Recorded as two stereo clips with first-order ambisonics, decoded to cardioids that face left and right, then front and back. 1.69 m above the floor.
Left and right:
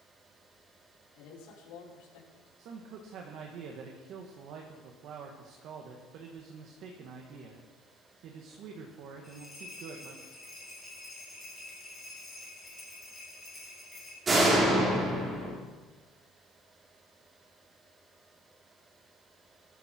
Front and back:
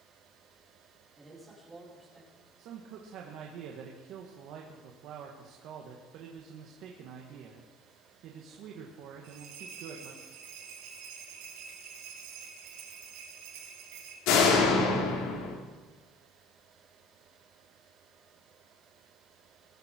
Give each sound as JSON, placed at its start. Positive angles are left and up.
{"t": 1.1, "sound": "a man speaking", "azimuth_deg": 100, "distance_m": 7.0}
{"t": 2.6, "sound": "a man speaking", "azimuth_deg": -135, "distance_m": 1.9}
{"t": 9.2, "sound": "a bell", "azimuth_deg": 165, "distance_m": 6.5}
{"t": 14.3, "sound": "a door slam", "azimuth_deg": -15, "distance_m": 3.5}